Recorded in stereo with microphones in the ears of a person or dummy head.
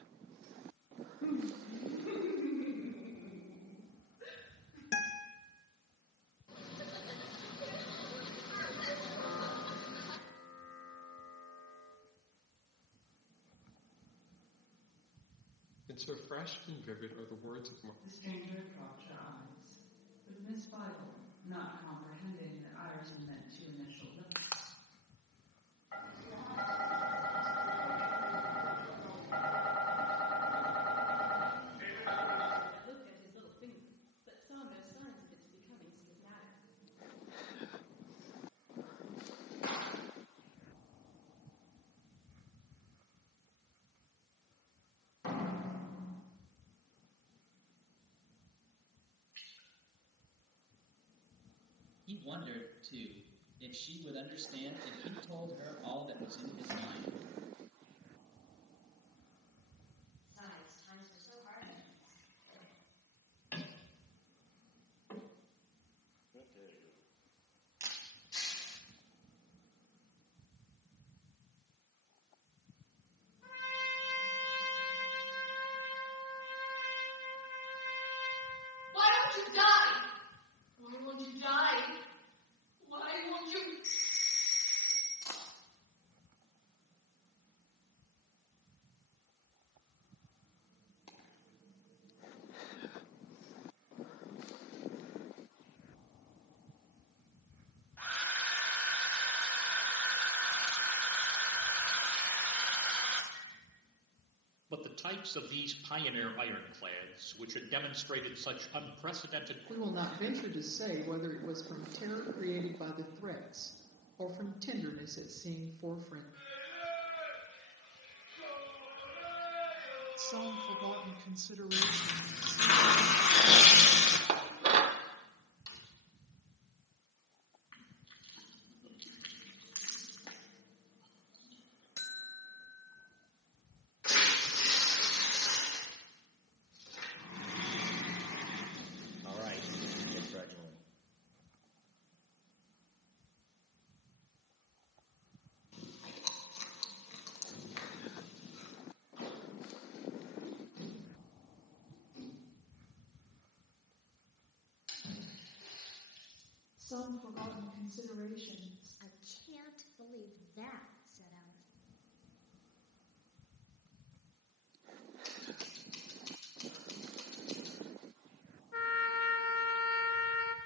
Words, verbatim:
And so fresh and vivid are the words of Mark. The stranger dropped her eyes, but Miss Bible, not comprehending that Ireton meant two initial letters. I looked at his little finger, but saw no signs of its becoming spasmodic. He wondered, too, if she would understand if he told her all that was in his mind. Besides, times are so hard. Why don't you die? Why won't you die? Why won't you? But the types of these pioneer ironclads, which had demonstrated such unprecedented... We will not venture to say whether it was from terror created by the threats, or from tenderness at seeing four friends. Some forgotten considerations. Some forgotten considerations. I can't believe that, said Alice.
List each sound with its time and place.
1.2 s laughter: 50° left (ahead or behind), 1.1 m; by 4.8 s 80° left, 3.5 m
4.9 s a guitar: 55° left (ahead or behind), 0.8 m
6.5 s laughter: 25° left (ahead or behind), 1.1 m
9.2 s a piano: 65° left (ahead or behind), 2 m
15.9 s a man speaking: 60° left (ahead or behind), 1.1 m
18.0 s a woman speaking: 65° left (ahead or behind), 5.5 m
24.3 s a pop: 15° left (ahead or behind), 0.7 m
25.9 s tapping: 70° left (ahead or behind), 3.5 m
32.7 s a woman speaking: 35° left (ahead or behind), 2.5 m
39.6 s a clap: 85° left, 5 m
45.2 s a door slam: 60° left (ahead or behind), 3.5 m
49.3 s a splash: 10° left (ahead or behind), 2.5 m
52.1 s a man speaking: 30° right (ahead or behind), 1.7 m
56.7 s a cupboard door: 20° right (ahead or behind), 1.1 m
60.3 s a woman speaking: 65° left (ahead or behind), 4 m
61.6 s a clink: 20° left (ahead or behind), 1.8 m
66.3 s a rattle: 30° left (ahead or behind), 1.0 m
67.8 s a camera shutter: 25° right (ahead or behind), 1.1 m
73.4 s a trumpet: 70° left (ahead or behind), 4.5 m
78.9 s a shout: 85° left, 6 m
83.8 s a doorbell: 60° left (ahead or behind), 1.3 m
85.2 s a dropped coin: 25° left (ahead or behind), 1.4 m
91.1 s a dropped coin: 35° left (ahead or behind), 1.3 m
98.0 s a hair dryer: 10° left (ahead or behind), 1.2 m
103.3 s a microwave: 65° left (ahead or behind), 4.5 m
104.7 s a man speaking: 20° right (ahead or behind), 0.9 m
109.7 s a woman speaking: 20° right (ahead or behind), 0.8 m
116.3 s singing: 80° left, 4.5 m
120.2 s a woman speaking: 65° right (ahead or behind), 0.7 m
121.7 s a hiss: 45° left (ahead or behind), 1.0 m
124.3 s dishes clattering: 30° right (ahead or behind), 0.6 m
125.7 s a snare drum: 25° left (ahead or behind), 2.0 m
127.7 s crushing: 25° left (ahead or behind), 1.1 m
132.0 s a buzzer: 20° left (ahead or behind), 0.8 m
134.0 s tearing paper: 75° left (ahead or behind), 3 m
137.2 s breathing: 75° left (ahead or behind), 4 m
139.2 s a man speaking: 10° right (ahead or behind), 0.5 m
145.7 s chewing: 40° left (ahead or behind), 1.0 m
149.2 s tape being pulled: 75° left (ahead or behind), 4.5 m
154.9 s a splash: 85° left, 3.5 m
156.8 s a woman speaking: 35° left (ahead or behind), 2.0 m
159.0 s a woman speaking: 55° left (ahead or behind), 1.0 m
165.2 s scissors: 60° left (ahead or behind), 1.5 m
168.7 s a trumpet: 50° left (ahead or behind), 0.7 m